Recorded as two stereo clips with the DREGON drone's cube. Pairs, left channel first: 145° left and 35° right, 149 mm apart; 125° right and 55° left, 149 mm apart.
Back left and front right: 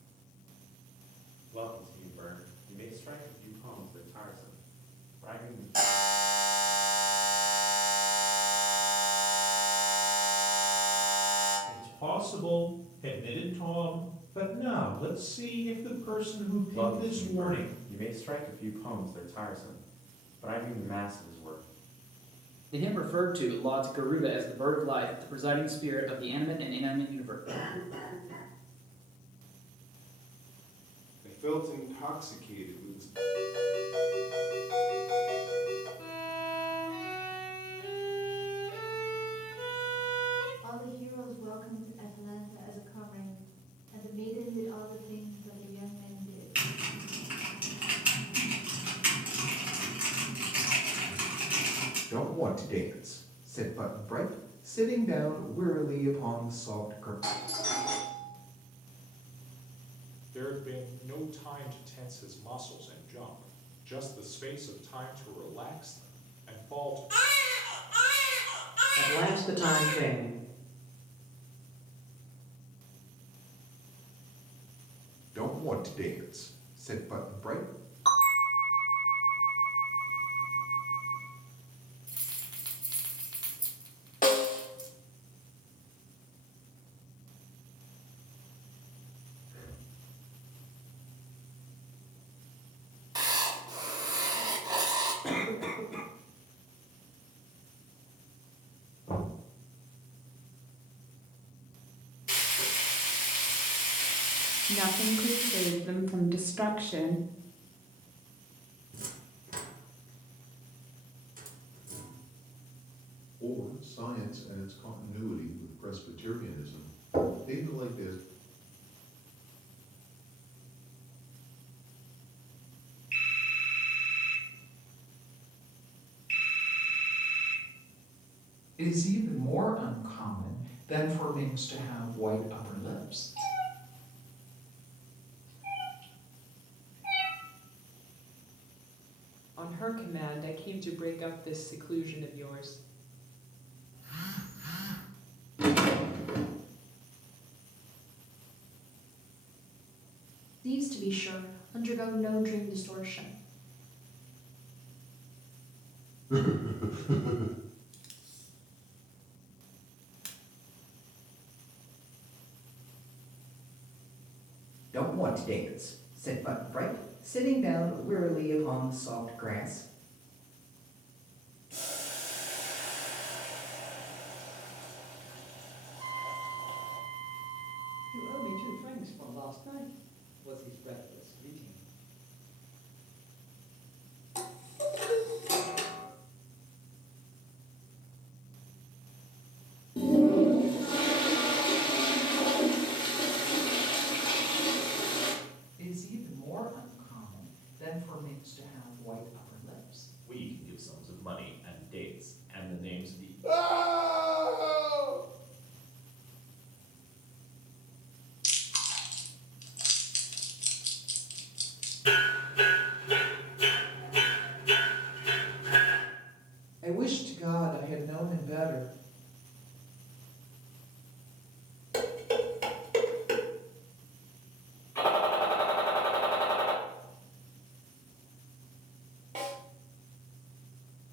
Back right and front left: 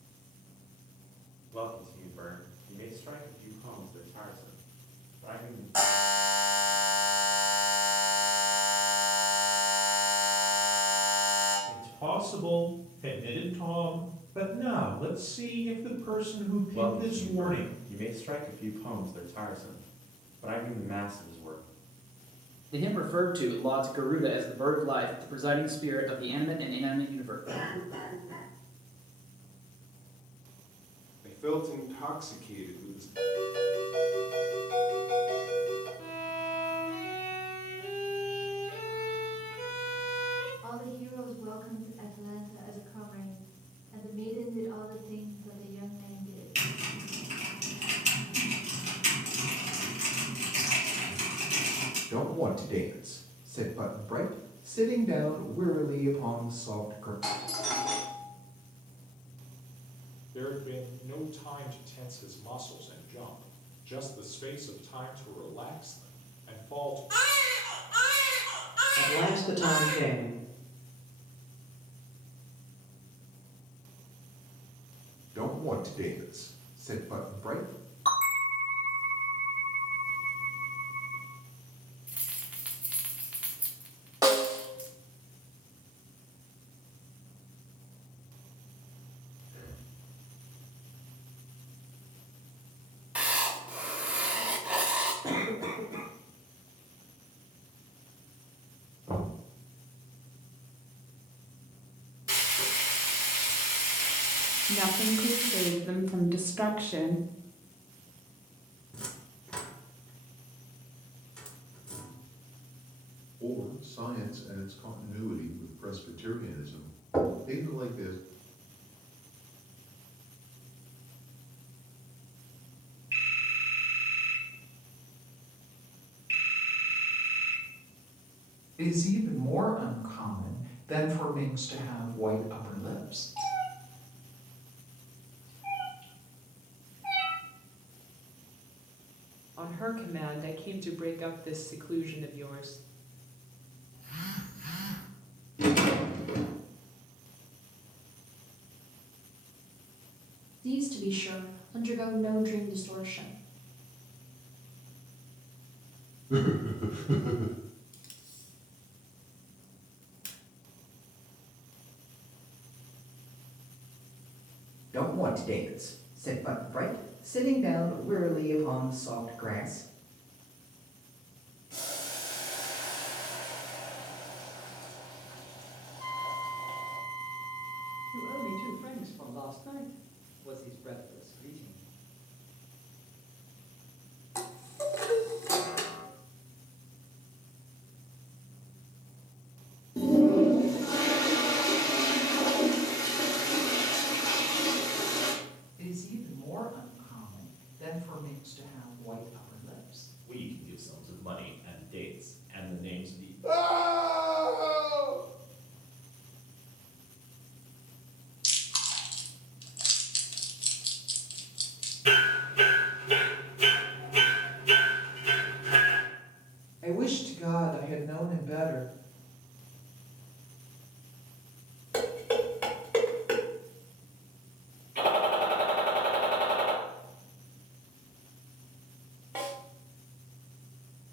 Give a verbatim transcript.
Well, continued Bert, you may strike a few poems that are tiresome, but I can... It's possible, admitted Tom, but now let's see if the person who gave well, this warning... You may strike a few poems that are tiresome, but I mean the mass of his work. The hymn referred to lauds Garuda as the bird of life, the presiding spirit of the animate and inanimate universe. I felt intoxicated with his... All the heroes welcomed Atalanta as a comrade, and the maiden did all the things that the young man did. Don't want to dance, said Button Bright, sitting down wearily upon the soft carpet. There had been no time to tense his muscles and jump, just the space of time to relax them and fall to... At last the time came. Don't want to dance, said Button Bright. Nothing could save them from destruction. Or science and its continuity with Presbyterianism, even like this. It is even more uncommon than for minks to have white upper lips. On her command, I came to break up this seclusion of yours. These, to be sure, undergo no dream distortion. Don't want to dance, said Button Bright, sitting down wearily upon the soft grass. You owe me two francs from last night, was his breathless greeting. It is even more uncommon than for minks to have white upper lips. We can give sums of money and dates and the names of the... Oh! I wish to God I had known him better.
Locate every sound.
1.5 s a man speaking: 45° right, 1.5 m; by 5.6 s 45° left, 2.5 m
5.7 s a buzzer: 20° right, 1.6 m
11.7 s a man speaking: 115° left, 1.2 m
16.7 s a man speaking: 85° left, 2 m
22.7 s a man speaking: 5° left, 1.0 m
27.4 s a cough: 15° right, 1.6 m
31.2 s a man speaking: 150° left, 1.4 m
33.1 s a ringtone: 60° left, 2 m
36.0 s a violin: 150° right, 1.0 m
40.6 s a woman speaking: 155° left, 1.4 m
46.5 s typing on a keyboard: 45° left, 1.3 m
52.1 s a man speaking: 90° left, 1.4 m
57.2 s a doorbell: 145° left, 1.3 m
60.3 s a man speaking: 130° right, 1.2 m
67.1 s a baby crying: 170° left, 1.6 m
69.0 s a man speaking: 140° right, 1.1 m
75.3 s a man speaking: 60° left, 1.0 m
78.0 s a bell: 165° right, 1.4 m
82.1 s keys jangling: 15° right, 0.6 m
84.2 s a snare drum: 120° left, 0.8 m
89.5 s breathing: 70° left, 2.5 m
93.2 s writing: 15° right, 0.5 m
95.2 s a cough: 55° left, 0.8 m
99.1 s knocking: 110° left, 1.6 m
102.3 s frying: 125° left, 2 m
104.7 s a woman speaking: 10° left, 0.6 m
108.9 s a cupboard door: 40° right, 0.5 m
113.4 s a man speaking: 125° left, 2 m
117.1 s knocking: 45° right, 1.7 m
123.1 s a phone ringing: 125° left, 1.6 m
128.8 s a woman speaking: 125° left, 2 m
133.4 s a cat meowing: 30° right, 1.6 m
139.6 s a woman speaking: 110° left, 0.7 m
143.9 s a phone buzzing: 40° left, 1.6 m
145.6 s a rattle: 115° right, 0.8 m
150.6 s a woman speaking: 70° left, 1.0 m
156.3 s laughter: 75° left, 1.4 m
157.9 s tape being pulled: 120° right, 0.7 m
164.9 s a man speaking: 170° right, 1.1 m
171.7 s boiling: 175° left, 1.4 m
176.0 s a trumpet: 10° left, 1.5 m
178.1 s a man speaking: 45° right, 1.1 m
184.3 s a chime: 165° left, 0.5 m
190.0 s a toilet flushing: straight behind, 0.6 m
195.8 s a woman speaking: 95° left, 1.7 m
200.3 s a man speaking: 65° left, 1.5 m
203.4 s a scream: 10° right, 1.1 m
208.4 s chewing: straight behind, 0.7 m
212.1 s hammering: 100° left, 1.9 m
216.8 s a woman speaking: 65° right, 1.1 m
221.9 s dishes clattering: 50° right, 1.1 m
224.9 s a gunshot: 75° left, 1.9 m
229.3 s a snare drum: 20° right, 1.6 m